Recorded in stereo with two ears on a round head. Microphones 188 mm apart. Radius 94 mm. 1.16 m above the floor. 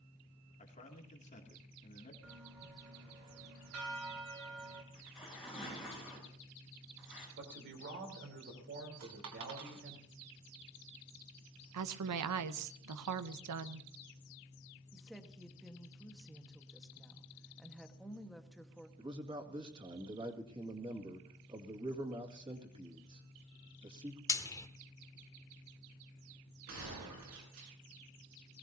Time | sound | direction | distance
0.6 | a man speaking | 35° left (ahead or behind) | 2.5 m
2.2 | a bell | 80° right | 3.5 m
4.9 | tearing paper | 5° right (ahead or behind) | 8.5 m
7.4 | a man speaking | 55° right (ahead or behind) | 3.5 m
9.0 | a dropped coin | 70° right (ahead or behind) | 3.5 m
11.7 | a woman speaking | 85° right | 0.7 m
14.9 | a woman speaking | centre (ahead or behind) | 1.4 m
19.0 | a man speaking | 25° right (ahead or behind) | 2.0 m
24.3 | frying | 15° left (ahead or behind) | 1.1 m
26.7 | a gunshot | 90° right | 9.5 m